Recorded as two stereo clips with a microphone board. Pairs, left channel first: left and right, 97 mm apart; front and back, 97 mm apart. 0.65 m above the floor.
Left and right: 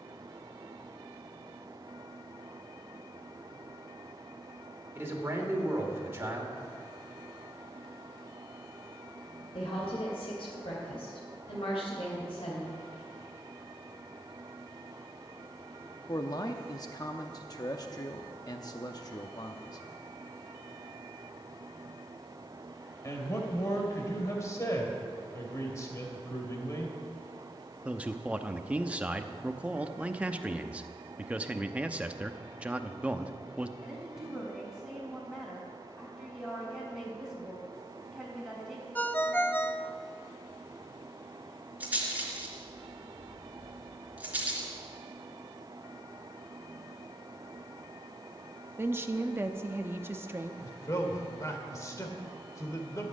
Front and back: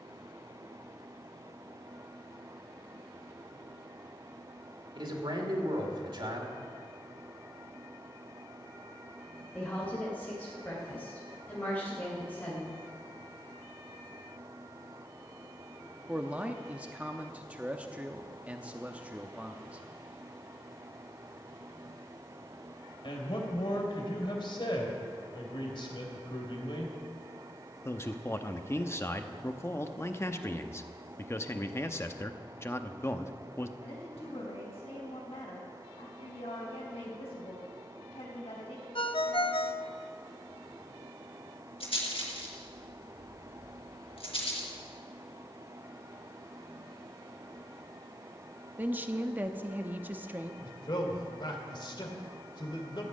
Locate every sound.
5.0 s a man speaking: 155° right, 2.5 m
9.5 s a woman speaking: 75° left, 3 m
16.1 s a man speaking: 110° left, 0.6 m
23.0 s a man speaking: 35° left, 2.5 m
27.9 s a man speaking: 30° right, 0.7 m
33.8 s a woman speaking: straight ahead, 3 m
39.0 s a ringtone: 20° left, 0.6 m
41.8 s a rattle: 15° right, 3.5 m
48.8 s a woman speaking: 130° right, 0.8 m
50.6 s a man speaking: 35° left, 2 m